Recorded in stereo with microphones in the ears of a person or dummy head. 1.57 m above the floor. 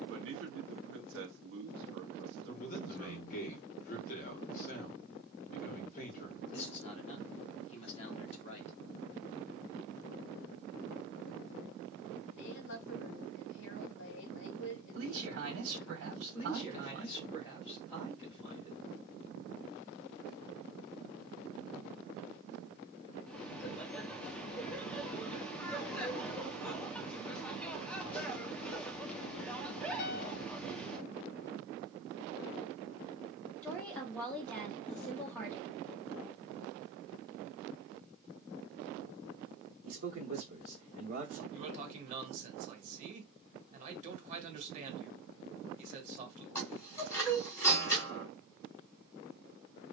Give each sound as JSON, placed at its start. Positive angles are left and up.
{"t": 0.1, "sound": "a man speaking", "side_deg": -70, "distance_m": 0.8}
{"t": 2.5, "sound": "a man speaking", "side_deg": 50, "distance_m": 1.3}
{"t": 6.5, "sound": "a man speaking", "side_deg": 40, "distance_m": 1.1}
{"t": 12.3, "sound": "a woman speaking", "side_deg": 70, "distance_m": 1.2}
{"t": 14.9, "sound": "a man speaking", "side_deg": -70, "distance_m": 1.6}
{"t": 16.3, "sound": "a man speaking", "side_deg": 25, "distance_m": 1.4}
{"t": 23.3, "sound": "laughter", "side_deg": 10, "distance_m": 0.7}
{"t": 30.0, "sound": "a piano", "side_deg": 60, "distance_m": 0.5}
{"t": 33.6, "sound": "a woman speaking", "side_deg": 10, "distance_m": 1.1}
{"t": 39.9, "sound": "a man speaking", "side_deg": -55, "distance_m": 0.8}
{"t": 41.5, "sound": "a man speaking", "side_deg": -35, "distance_m": 1.3}
{"t": 46.5, "sound": "a chime", "side_deg": 20, "distance_m": 2.0}